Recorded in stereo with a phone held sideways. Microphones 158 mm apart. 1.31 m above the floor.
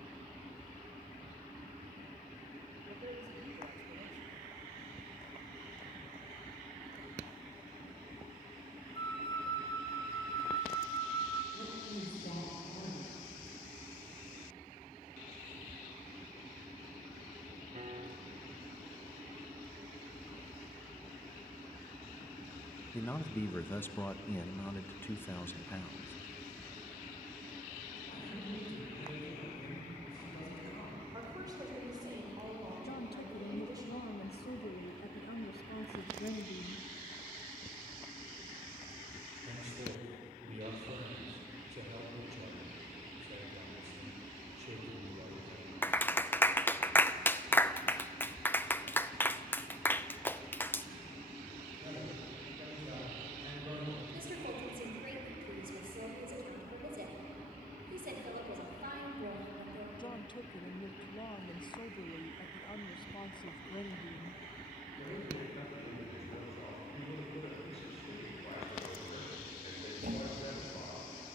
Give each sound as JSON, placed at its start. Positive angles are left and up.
{"t": 2.9, "sound": "a man speaking", "side_deg": -45, "distance_m": 2.5}
{"t": 8.9, "sound": "a flute", "side_deg": 30, "distance_m": 3.5}
{"t": 11.5, "sound": "a woman speaking", "side_deg": 60, "distance_m": 4.5}
{"t": 17.8, "sound": "a piano", "side_deg": -45, "distance_m": 1.5}
{"t": 22.9, "sound": "a man speaking", "side_deg": 15, "distance_m": 0.9}
{"t": 28.1, "sound": "a man speaking", "side_deg": 75, "distance_m": 9.0}
{"t": 31.1, "sound": "a woman speaking", "side_deg": -25, "distance_m": 6.0}
{"t": 32.8, "sound": "a woman speaking", "side_deg": 85, "distance_m": 1.1}
{"t": 39.5, "sound": "a man speaking", "side_deg": -45, "distance_m": 6.0}
{"t": 45.8, "sound": "a clap", "side_deg": 10, "distance_m": 0.7}
{"t": 51.8, "sound": "a man speaking", "side_deg": -30, "distance_m": 7.0}
{"t": 54.1, "sound": "a woman speaking", "side_deg": -65, "distance_m": 5.5}
{"t": 60.0, "sound": "a woman speaking", "side_deg": 30, "distance_m": 0.9}
{"t": 65.0, "sound": "a man speaking", "side_deg": 40, "distance_m": 5.5}
{"t": 70.0, "sound": "a thud", "side_deg": -70, "distance_m": 2.5}